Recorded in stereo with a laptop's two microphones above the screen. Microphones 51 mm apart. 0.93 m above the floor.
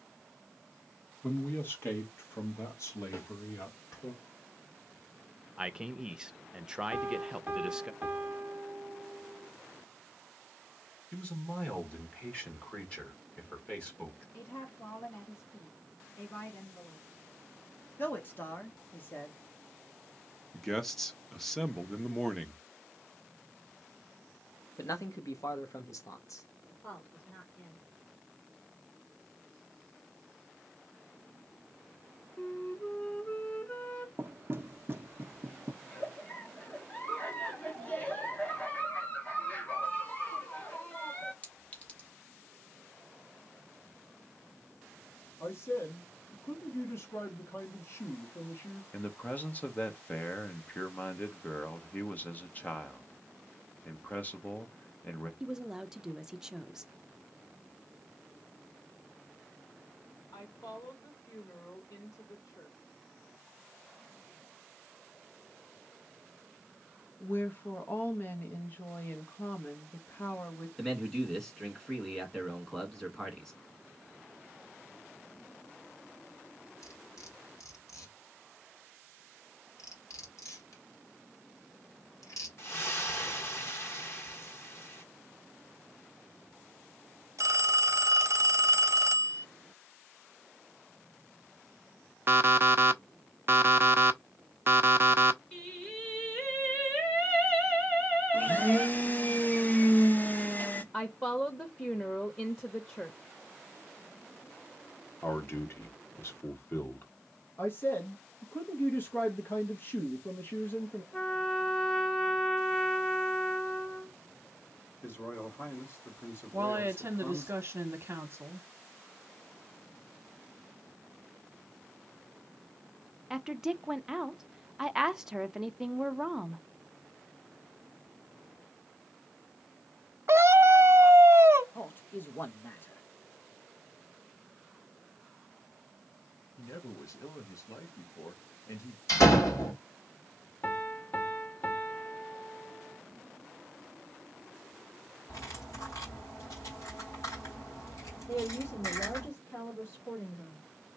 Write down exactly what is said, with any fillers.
When we escaped from that slavery at Tor, I came east and tried to get help to discover. He was a mild and patient creature, if her face spoke. It had fallen at his feet, a white envelope. Go it, Star, he said. The guests assembled in the morning. But nothing could be farther from his thoughts. The fault was not in. I said, couldn't you describe the kind of shoe Felicia? In the presence of that fair and pure-minded girl, he was as a child, impressible and... He was allowed to do as he chose. I followed the funeral into the church. Wherefore all men enjoy in common the power with... The men who do this drink freely at their own clubs or parties. I followed the funeral into the church. Our duty was fulfilled. I said, couldn't you describe the kind of shoe from the shoes in front? His Royal Highness, the Prince of Wales. While I attend the discussion in the council. After Dick went out, I asked her if anything were wrong. Thought is one matter. He never was ill in his life before, and he... They are using the largest caliber sporting gun.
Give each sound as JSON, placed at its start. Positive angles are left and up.
{"t": 1.2, "sound": "a man speaking", "side_deg": 30, "distance_m": 1.2}
{"t": 3.1, "sound": "a snare drum", "side_deg": 65, "distance_m": 1.5}
{"t": 5.6, "sound": "a man speaking", "side_deg": -10, "distance_m": 0.6}
{"t": 6.9, "sound": "a piano", "side_deg": -35, "distance_m": 0.6}
{"t": 11.1, "sound": "a man speaking", "side_deg": 25, "distance_m": 1.6}
{"t": 14.3, "sound": "a woman speaking", "side_deg": 60, "distance_m": 1.7}
{"t": 18.0, "sound": "a man speaking", "side_deg": 40, "distance_m": 1.2}
{"t": 20.5, "sound": "a man speaking", "side_deg": 5, "distance_m": 0.7}
{"t": 24.8, "sound": "a man speaking", "side_deg": 80, "distance_m": 0.9}
{"t": 26.7, "sound": "a woman speaking", "side_deg": 35, "distance_m": 2.0}
{"t": 32.4, "sound": "a flute", "side_deg": 30, "distance_m": 1.8}
{"t": 34.2, "sound": "knocking", "side_deg": -45, "distance_m": 0.6}
{"t": 35.8, "sound": "a giggle", "side_deg": 30, "distance_m": 0.9}
{"t": 41.4, "sound": "a clink", "side_deg": 25, "distance_m": 1.2}
{"t": 45.4, "sound": "a man speaking", "side_deg": 55, "distance_m": 1.5}
{"t": 48.9, "sound": "a man speaking", "side_deg": 35, "distance_m": 0.9}
{"t": 55.4, "sound": "a woman speaking", "side_deg": -10, "distance_m": 0.6}
{"t": 60.3, "sound": "a woman speaking", "side_deg": 80, "distance_m": 2.5}
{"t": 67.2, "sound": "a woman speaking", "side_deg": 40, "distance_m": 1.0}
{"t": 70.8, "sound": "a man speaking", "side_deg": 10, "distance_m": 1.6}
{"t": 76.8, "sound": "cutlery clinking", "side_deg": 85, "distance_m": 1.9}
{"t": 82.6, "sound": "a splash", "side_deg": 50, "distance_m": 1.5}
{"t": 87.4, "sound": "a phone ringing", "side_deg": -65, "distance_m": 0.8}
{"t": 92.3, "sound": "an alarm clock", "side_deg": -45, "distance_m": 0.5}
{"t": 95.5, "sound": "singing", "side_deg": 25, "distance_m": 1.5}
{"t": 98.3, "sound": "a blender", "side_deg": 30, "distance_m": 0.5}
{"t": 100.9, "sound": "a woman speaking", "side_deg": 30, "distance_m": 1.0}
{"t": 105.2, "sound": "a man speaking", "side_deg": 50, "distance_m": 1.3}
{"t": 107.6, "sound": "a man speaking", "side_deg": 45, "distance_m": 1.0}
{"t": 111.1, "sound": "a trumpet", "side_deg": 5, "distance_m": 0.9}
{"t": 115.0, "sound": "a man speaking", "side_deg": 45, "distance_m": 1.7}
{"t": 116.5, "sound": "a woman speaking", "side_deg": -45, "distance_m": 0.9}
{"t": 123.3, "sound": "a woman speaking", "side_deg": -10, "distance_m": 0.5}
{"t": 130.3, "sound": "a scream", "side_deg": -50, "distance_m": 0.6}
{"t": 131.8, "sound": "a man speaking", "side_deg": 40, "distance_m": 0.8}
{"t": 136.6, "sound": "a man speaking", "side_deg": 80, "distance_m": 1.0}
{"t": 139.1, "sound": "a door slam", "side_deg": 80, "distance_m": 2.5}
{"t": 140.6, "sound": "a piano", "side_deg": 35, "distance_m": 0.6}
{"t": 145.3, "sound": "cutlery clinking", "side_deg": 75, "distance_m": 2.5}
{"t": 148.3, "sound": "a woman speaking", "side_deg": 45, "distance_m": 1.8}